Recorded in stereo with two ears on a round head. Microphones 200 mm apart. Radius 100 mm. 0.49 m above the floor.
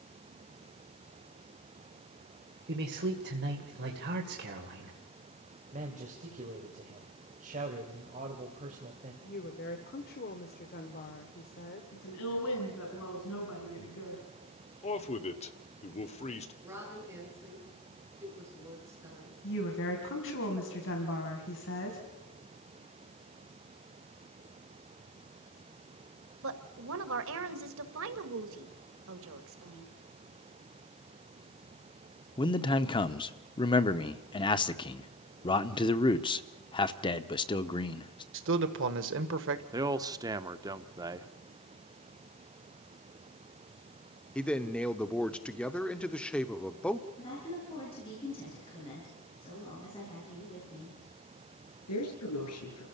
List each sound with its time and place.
2.7 s a man speaking: 50° right (ahead or behind), 2.0 m
5.7 s a man speaking: 35° right (ahead or behind), 2.5 m
9.2 s a woman speaking: 45° left (ahead or behind), 1.5 m
11.9 s a woman speaking: 80° left, 5 m
14.8 s a man speaking: 30° left (ahead or behind), 1.4 m
16.6 s a woman speaking: 15° right (ahead or behind), 7 m
19.4 s a woman speaking: 60° left (ahead or behind), 3 m
26.4 s a woman speaking: 65° right (ahead or behind), 1.8 m
32.4 s a man speaking: 20° left (ahead or behind), 0.8 m
38.3 s a man speaking: 60° right (ahead or behind), 1.4 m
39.7 s a man speaking: 15° right (ahead or behind), 0.8 m
44.4 s a man speaking: 5° left (ahead or behind), 0.8 m
47.2 s a woman speaking: 25° left (ahead or behind), 5.5 m
51.9 s a woman speaking: 80° left, 8.5 m